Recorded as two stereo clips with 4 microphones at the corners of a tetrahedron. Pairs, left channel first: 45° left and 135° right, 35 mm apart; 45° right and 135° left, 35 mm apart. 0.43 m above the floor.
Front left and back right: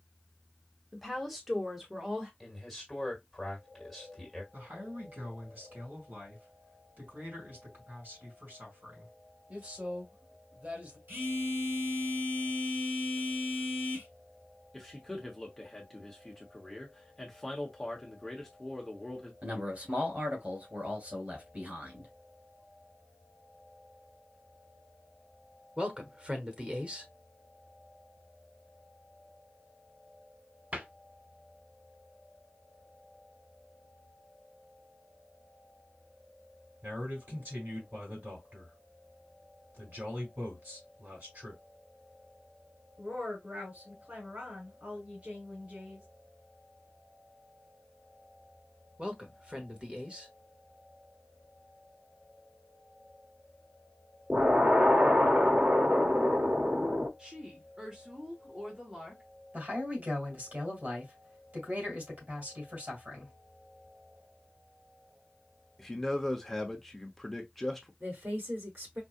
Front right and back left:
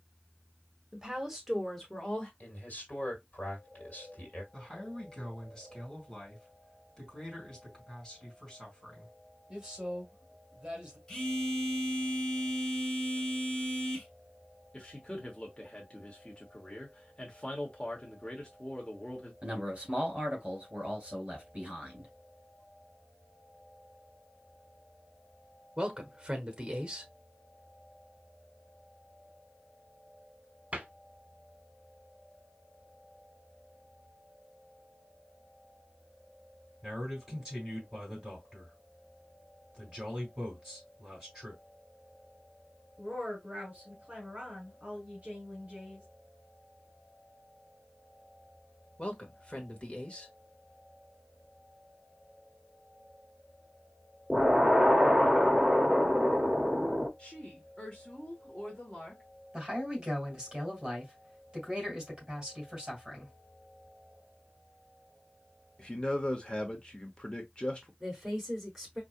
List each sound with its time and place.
0.9 s a woman speaking: 125° left, 1.2 m; by 2.3 s 85° right, 1.2 m
2.4 s a man speaking: 50° right, 2 m
4.5 s a man speaking: 120° right, 2.5 m
9.5 s a man speaking: 165° right, 2.0 m
11.1 s a phone buzzing: 120° right, 2 m
14.7 s a man speaking: 25° right, 1.1 m
19.4 s a man speaking: 175° right, 3 m
25.8 s a woman speaking: 175° left, 1.1 m
30.7 s a cupboard door: 175° right, 1.0 m
36.8 s a man speaking: 150° right, 3.5 m
43.0 s a woman speaking: 175° right, 2.5 m
49.0 s a woman speaking: 90° right, 1.3 m
54.3 s an explosion: 145° right, 1.0 m
57.2 s a woman speaking: 90° right, 1.4 m
59.5 s a man speaking: 160° right, 2.5 m
65.8 s a man speaking: 35° right, 1.0 m
68.0 s a woman speaking: 145° right, 3.5 m